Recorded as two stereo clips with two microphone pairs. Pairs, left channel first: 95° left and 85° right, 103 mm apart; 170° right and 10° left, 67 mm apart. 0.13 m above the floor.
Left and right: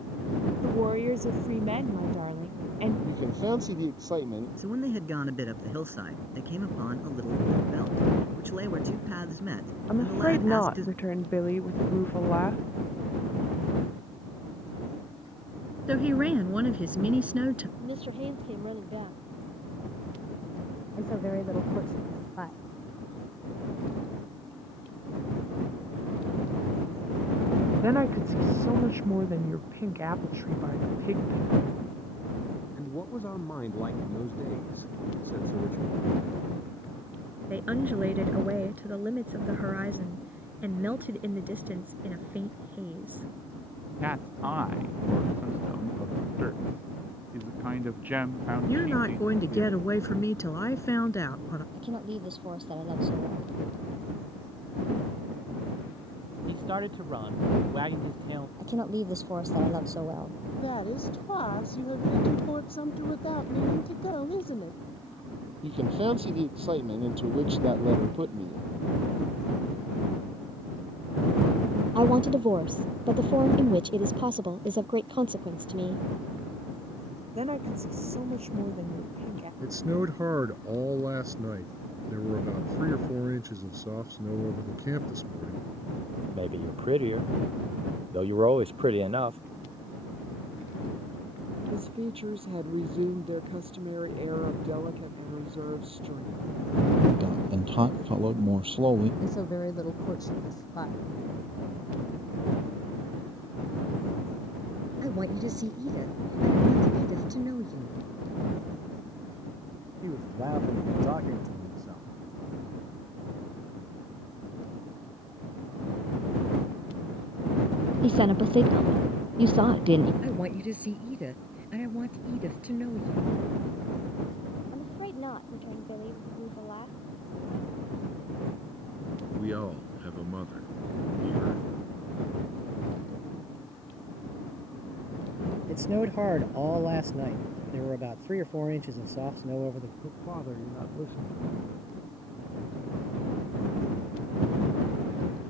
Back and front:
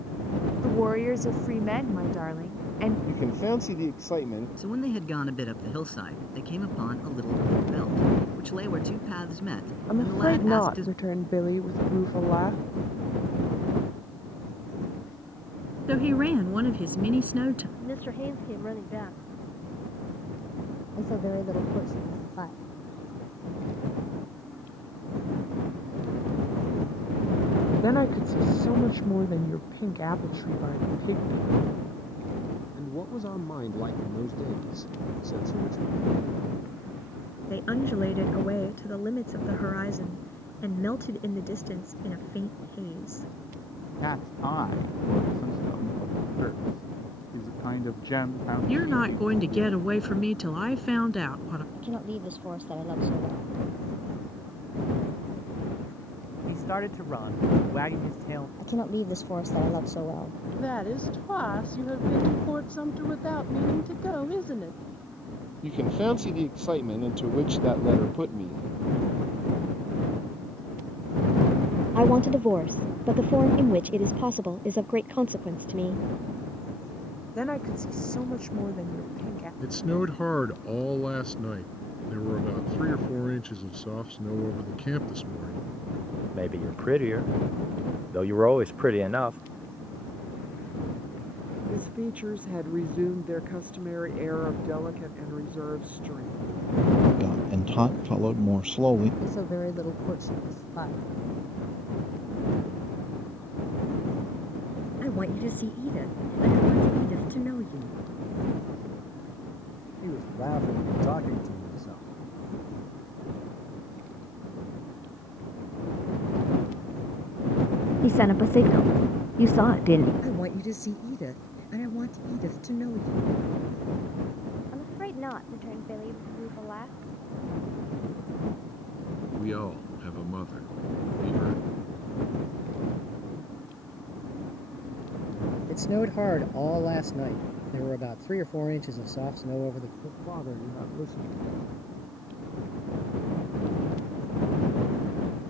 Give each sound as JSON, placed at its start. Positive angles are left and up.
{"t": 0.6, "sound": "a woman speaking", "azimuth_deg": -80}
{"t": 3.1, "sound": "a man speaking", "azimuth_deg": -130}
{"t": 4.6, "sound": "a man speaking", "azimuth_deg": -120}
{"t": 9.9, "sound": "a woman speaking", "azimuth_deg": 165}
{"t": 15.9, "sound": "a woman speaking", "azimuth_deg": -20}
{"t": 17.8, "sound": "a woman speaking", "azimuth_deg": -110}
{"t": 21.0, "sound": "a woman speaking", "azimuth_deg": 175}
{"t": 27.8, "sound": "a woman speaking", "azimuth_deg": -150}
{"t": 32.8, "sound": "a man speaking", "azimuth_deg": 165}
{"t": 37.5, "sound": "a woman speaking", "azimuth_deg": -150}
{"t": 44.0, "sound": "a man speaking", "azimuth_deg": -160}
{"t": 48.7, "sound": "a woman speaking", "azimuth_deg": 105}
{"t": 51.7, "sound": "a woman speaking", "azimuth_deg": -55}
{"t": 56.5, "sound": "a man speaking", "azimuth_deg": -125}
{"t": 58.6, "sound": "a woman speaking", "azimuth_deg": -140}
{"t": 60.5, "sound": "a woman speaking", "azimuth_deg": 120}
{"t": 65.6, "sound": "a man speaking", "azimuth_deg": -70}
{"t": 72.0, "sound": "a woman speaking", "azimuth_deg": -55}
{"t": 77.3, "sound": "a woman speaking", "azimuth_deg": -90}
{"t": 79.6, "sound": "a man speaking", "azimuth_deg": -95}
{"t": 86.3, "sound": "a man speaking", "azimuth_deg": -60}
{"t": 91.7, "sound": "a woman speaking", "azimuth_deg": -60}
{"t": 97.2, "sound": "a man speaking", "azimuth_deg": -65}
{"t": 99.2, "sound": "a woman speaking", "azimuth_deg": 150}
{"t": 105.0, "sound": "a woman speaking", "azimuth_deg": -120}
{"t": 110.0, "sound": "a man speaking", "azimuth_deg": -140}
{"t": 118.0, "sound": "a woman speaking", "azimuth_deg": -115}
{"t": 120.2, "sound": "a woman speaking", "azimuth_deg": -155}
{"t": 124.7, "sound": "a woman speaking", "azimuth_deg": 125}
{"t": 129.3, "sound": "a man speaking", "azimuth_deg": -130}
{"t": 135.7, "sound": "a man speaking", "azimuth_deg": -145}
{"t": 140.0, "sound": "a man speaking", "azimuth_deg": 165}